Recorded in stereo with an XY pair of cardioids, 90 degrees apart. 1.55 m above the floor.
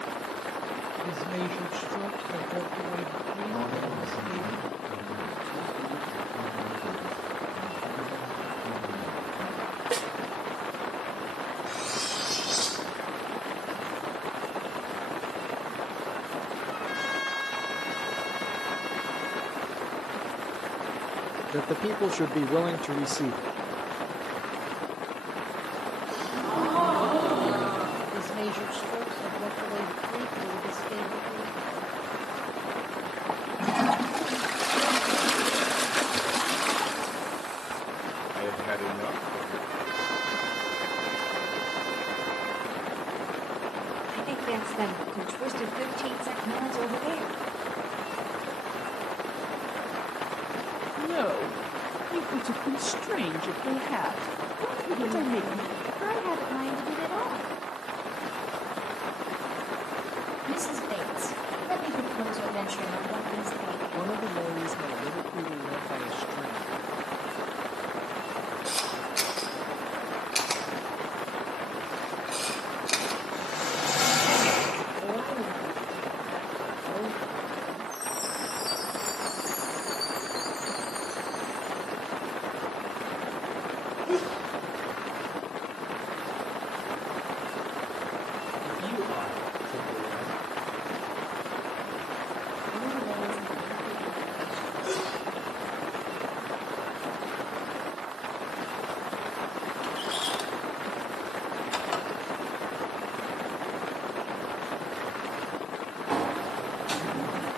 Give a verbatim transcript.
This way you should stroke the thirty way between the skin. That the people should be willing to receive it. These measured strokes of what the way between will be stable. I have had enough. I think that's the, the twisted fifteen second hands over there. No, it would have been strange if they had. What would it have been? I haven't minded it at all. Missus Bates, let me propose a venture on one of these things. One of the ladies had a little poodle led by a string.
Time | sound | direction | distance
1.0 | a man speaking | 5° right | 1.5 m
3.5 | a man speaking | 70° left | 7 m
9.9 | a snare drum | 50° right | 1.2 m
11.7 | cutlery clinking | 5° left | 5.5 m
16.7 | a trumpet | 35° left | 1.9 m
21.5 | a man speaking | straight ahead | 0.7 m
26.1 | a gasp | 30° right | 5 m
28.1 | a man speaking | 15° left | 1.0 m
33.3 | a toilet flushing | 10° left | 0.6 m
38.3 | a man speaking | 25° left | 1.8 m
39.7 | a trumpet | 70° right | 0.6 m
44.1 | a woman speaking | 45° right | 1.7 m
51.0 | a woman speaking | 20° left | 0.6 m
54.6 | a woman speaking | 15° left | 1.4 m
60.5 | a woman speaking | 10° left | 2.5 m
63.9 | a woman speaking | 15° left | 0.6 m
68.7 | a camera shutter | 5° left | 4.5 m
73.3 | a whoosh | 65° left | 3 m
74.9 | a woman speaking | straight ahead | 2 m
77.9 | a chime | 30° left | 1.4 m
84.1 | a sneeze | 5° left | 1.1 m
88.6 | a man speaking | 5° left | 5 m
92.7 | a woman speaking | 20° right | 6.5 m
94.8 | a sneeze | 50° left | 2.5 m
99.8 | a squeak | 55° left | 2.5 m
106.1 | a sliding door | 40° right | 0.6 m